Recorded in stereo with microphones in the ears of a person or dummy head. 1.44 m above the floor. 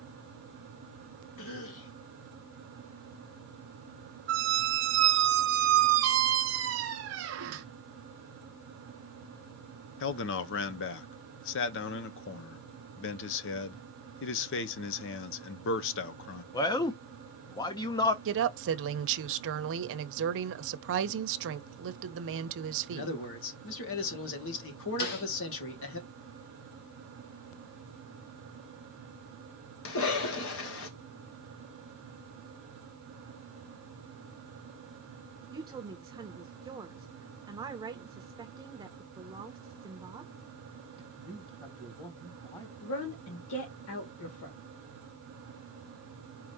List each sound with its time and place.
1.4 s a cough: 75° left (ahead or behind), 2.5 m
4.3 s a squeak: 60° right (ahead or behind), 0.7 m
10.0 s a man speaking: 60° left (ahead or behind), 0.9 m
16.5 s a man speaking: 25° left (ahead or behind), 0.7 m
18.2 s a woman speaking: 70° right (ahead or behind), 0.8 m
22.9 s a man speaking: 70° left (ahead or behind), 1.9 m
25.0 s a snare drum: 50° left (ahead or behind), 0.7 m
29.9 s a cough: 65° left (ahead or behind), 2 m
35.5 s a woman speaking: 15° right (ahead or behind), 0.9 m
41.0 s a man speaking: 25° left (ahead or behind), 1.7 m
42.8 s a woman speaking: 75° left (ahead or behind), 2 m